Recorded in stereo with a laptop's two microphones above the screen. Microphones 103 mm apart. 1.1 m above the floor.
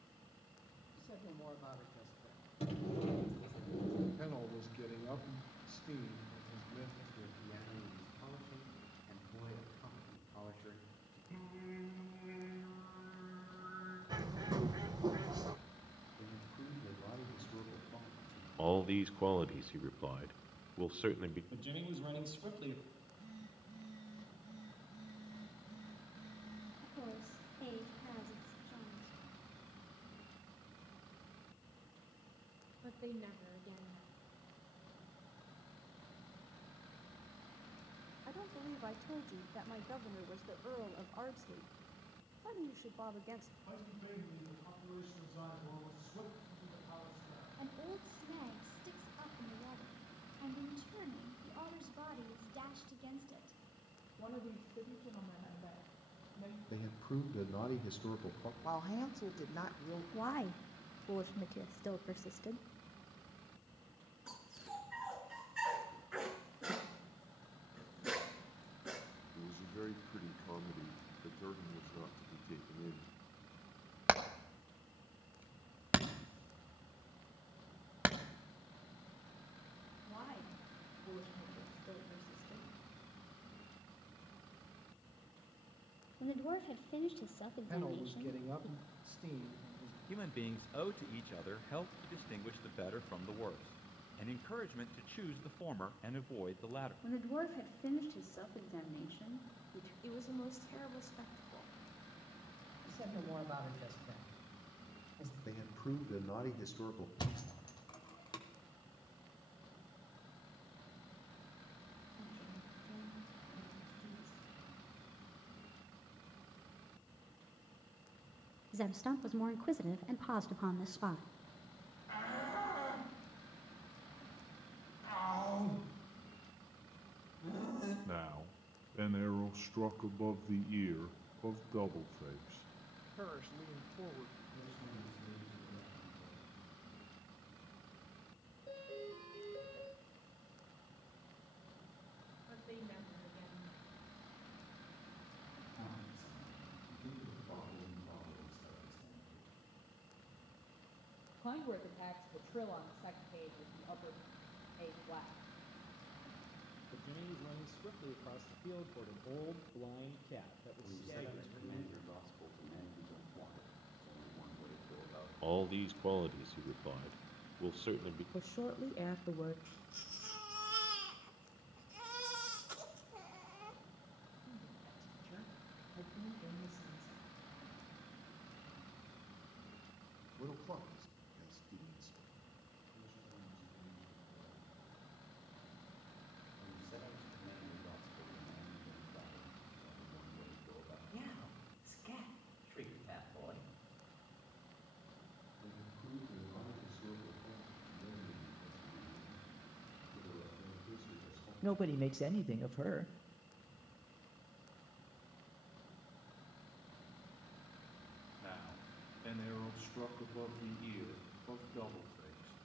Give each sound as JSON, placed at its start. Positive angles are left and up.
{"t": 0.9, "sound": "a man speaking", "side_deg": 55, "distance_m": 2.0}
{"t": 2.6, "sound": "a sliding door", "side_deg": 85, "distance_m": 3.0}
{"t": 4.2, "sound": "a man speaking", "side_deg": 10, "distance_m": 2.0}
{"t": 7.0, "sound": "a man speaking", "side_deg": 40, "distance_m": 3.0}
{"t": 11.3, "sound": "singing", "side_deg": 10, "distance_m": 7.0}
{"t": 14.1, "sound": "a bird", "side_deg": -40, "distance_m": 0.6}
{"t": 16.2, "sound": "a man speaking", "side_deg": 50, "distance_m": 1.9}
{"t": 18.6, "sound": "a man speaking", "side_deg": -15, "distance_m": 0.6}
{"t": 21.5, "sound": "a man speaking", "side_deg": -55, "distance_m": 1.7}
{"t": 22.9, "sound": "a phone buzzing", "side_deg": 40, "distance_m": 6.5}
{"t": 26.8, "sound": "a woman speaking", "side_deg": 20, "distance_m": 1.8}
{"t": 32.8, "sound": "a woman speaking", "side_deg": -35, "distance_m": 1.2}
{"t": 38.3, "sound": "a woman speaking", "side_deg": -30, "distance_m": 0.7}
{"t": 43.6, "sound": "a man speaking", "side_deg": 70, "distance_m": 9.5}
{"t": 47.6, "sound": "a woman speaking", "side_deg": -50, "distance_m": 0.8}
{"t": 54.2, "sound": "a woman speaking", "side_deg": 55, "distance_m": 1.9}
{"t": 56.7, "sound": "a man speaking", "side_deg": 50, "distance_m": 1.2}
{"t": 58.6, "sound": "a woman speaking", "side_deg": 35, "distance_m": 1.2}
{"t": 60.1, "sound": "a woman speaking", "side_deg": 25, "distance_m": 0.6}
{"t": 64.3, "sound": "a dog barking", "side_deg": -5, "distance_m": 5.0}
{"t": 69.3, "sound": "a man speaking", "side_deg": 20, "distance_m": 1.2}
{"t": 74.1, "sound": "hammering", "side_deg": -15, "distance_m": 1.4}
{"t": 80.0, "sound": "a woman speaking", "side_deg": 15, "distance_m": 2.0}
{"t": 86.2, "sound": "a woman speaking", "side_deg": 60, "distance_m": 0.7}
{"t": 87.7, "sound": "a man speaking", "side_deg": -15, "distance_m": 1.4}
{"t": 90.1, "sound": "a man speaking", "side_deg": 15, "distance_m": 0.6}
{"t": 97.0, "sound": "a woman speaking", "side_deg": 25, "distance_m": 2.0}
{"t": 100.0, "sound": "a woman speaking", "side_deg": 25, "distance_m": 1.1}
{"t": 102.9, "sound": "a man speaking", "side_deg": -35, "distance_m": 2.5}
{"t": 105.4, "sound": "a man speaking", "side_deg": 30, "distance_m": 1.2}
{"t": 107.2, "sound": "a thud", "side_deg": 45, "distance_m": 1.1}
{"t": 112.2, "sound": "a man speaking", "side_deg": 30, "distance_m": 5.5}
{"t": 118.7, "sound": "a woman speaking", "side_deg": -5, "distance_m": 0.7}
{"t": 122.1, "sound": "a shout", "side_deg": 40, "distance_m": 4.0}
{"t": 128.1, "sound": "a man speaking", "side_deg": -30, "distance_m": 0.7}
{"t": 133.2, "sound": "a woman speaking", "side_deg": -10, "distance_m": 1.1}
{"t": 134.5, "sound": "a man speaking", "side_deg": 75, "distance_m": 7.5}
{"t": 138.7, "sound": "a doorbell", "side_deg": 50, "distance_m": 6.5}
{"t": 142.5, "sound": "a woman speaking", "side_deg": 20, "distance_m": 5.5}
{"t": 145.8, "sound": "a man speaking", "side_deg": 80, "distance_m": 7.0}
{"t": 151.4, "sound": "a woman speaking", "side_deg": 80, "distance_m": 1.3}
{"t": 156.9, "sound": "a man speaking", "side_deg": 35, "distance_m": 1.0}
{"t": 160.8, "sound": "a man speaking", "side_deg": 45, "distance_m": 2.5}
{"t": 165.4, "sound": "a man speaking", "side_deg": -70, "distance_m": 0.5}
{"t": 168.3, "sound": "a woman speaking", "side_deg": 35, "distance_m": 0.7}
{"t": 169.7, "sound": "a baby crying", "side_deg": -20, "distance_m": 2.0}
{"t": 174.5, "sound": "a woman speaking", "side_deg": 0, "distance_m": 1.7}
{"t": 180.4, "sound": "a man speaking", "side_deg": -45, "distance_m": 1.2}
{"t": 182.9, "sound": "a man speaking", "side_deg": 85, "distance_m": 6.5}
{"t": 186.6, "sound": "a man speaking", "side_deg": 55, "distance_m": 5.0}
{"t": 191.1, "sound": "a man speaking", "side_deg": 20, "distance_m": 7.0}
{"t": 195.6, "sound": "a man speaking", "side_deg": 50, "distance_m": 10.0}
{"t": 201.6, "sound": "a man speaking", "side_deg": -5, "distance_m": 0.6}
{"t": 208.4, "sound": "a man speaking", "side_deg": 20, "distance_m": 3.0}